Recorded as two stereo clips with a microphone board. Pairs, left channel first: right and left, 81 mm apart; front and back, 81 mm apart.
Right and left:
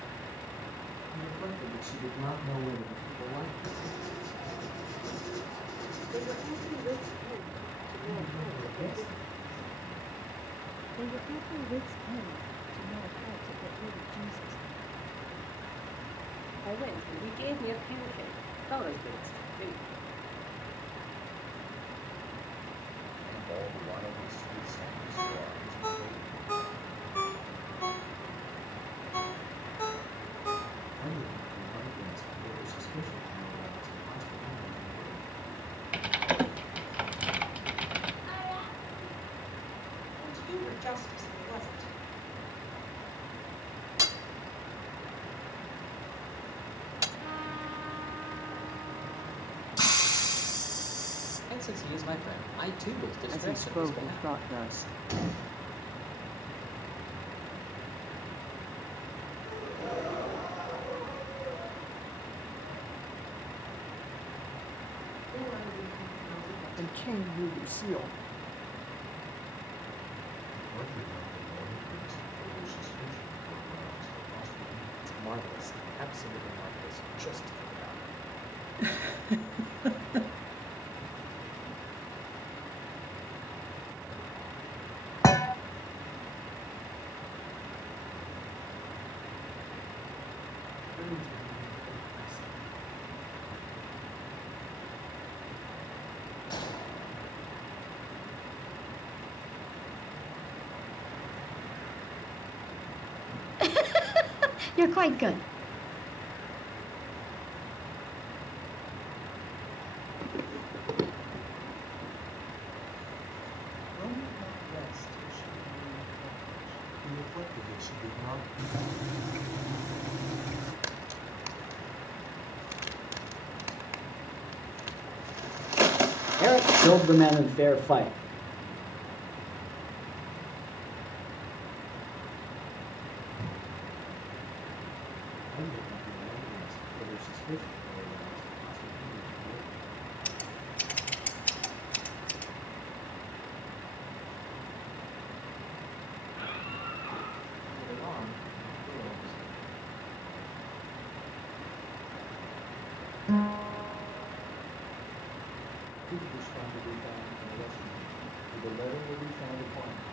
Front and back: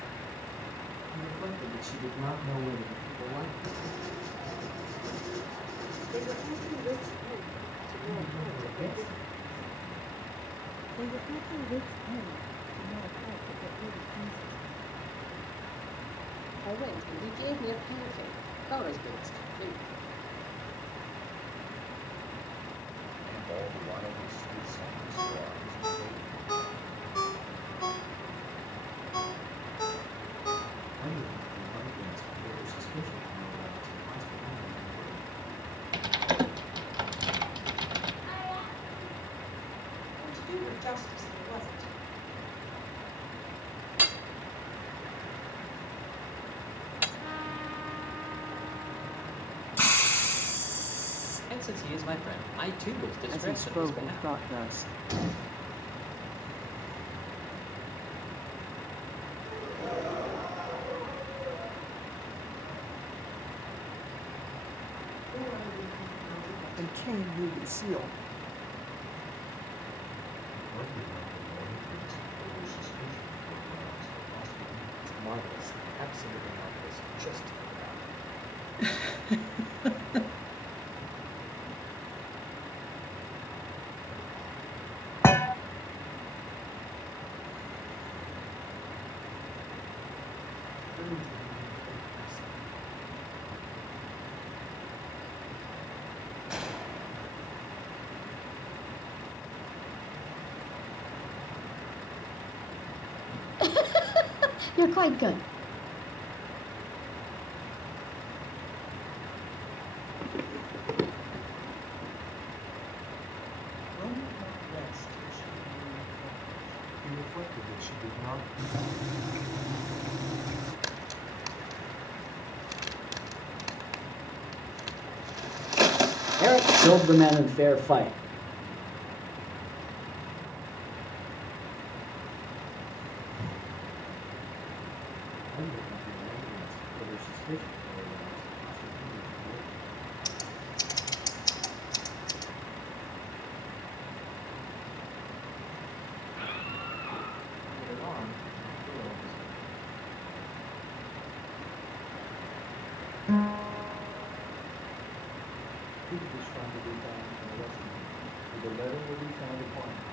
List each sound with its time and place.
1.1 s a man speaking: 145° right, 7 m
3.6 s writing: 140° right, 4.5 m
6.1 s a woman speaking: 155° left, 2.5 m
8.0 s a man speaking: 115° right, 3 m
11.0 s a woman speaking: 10° left, 0.6 m
16.6 s a man speaking: 30° right, 1.3 m
23.2 s a man speaking: 140° left, 2.5 m
25.2 s a ringtone: 25° right, 1.2 m
30.8 s a man speaking: 135° right, 6 m
35.9 s typing on a keyboard: 165° left, 0.9 m
38.2 s a child speaking: 55° right, 7.5 m
40.2 s a woman speaking: 45° right, 4.5 m
44.0 s hammering: 120° left, 0.9 m
47.2 s a trumpet: 65° right, 8.5 m
49.8 s a hiss: 65° right, 1.8 m
51.5 s a man speaking: 70° right, 2.5 m
53.3 s a woman speaking: 135° left, 0.9 m
55.1 s a door slam: 150° left, 3.5 m
59.5 s a gasp: 140° right, 6.5 m
65.3 s a woman speaking: 50° right, 8.5 m
66.8 s a woman speaking: 145° right, 0.7 m
70.5 s a man speaking: 40° right, 7.5 m
75.0 s a man speaking: 175° right, 2 m
78.8 s a giggle: 75° left, 0.9 m
85.2 s a thud: 55° right, 0.5 m
90.9 s a man speaking: 165° left, 3.5 m
96.5 s a gunshot: 100° right, 0.9 m
103.3 s a giggle: 5° left, 0.8 m
110.2 s running footsteps: 125° left, 0.7 m; by 112.1 s 130° left, 2.5 m
113.9 s a woman speaking: 50° right, 2.5 m
117.0 s a man speaking: 120° left, 1.7 m
118.6 s boiling: 150° left, 5.5 m
120.8 s a crack: 145° left, 1.4 m
126.4 s a man speaking: 145° right, 2 m
133.4 s a cough: 170° left, 3.5 m
135.3 s a man speaking: 130° right, 5.5 m
140.2 s scissors: 20° right, 0.7 m
146.2 s a scream: 55° right, 4.5 m
147.7 s a man speaking: 65° right, 3 m
153.3 s a guitar: 135° left, 3 m
156.1 s a man speaking: 115° right, 1.8 m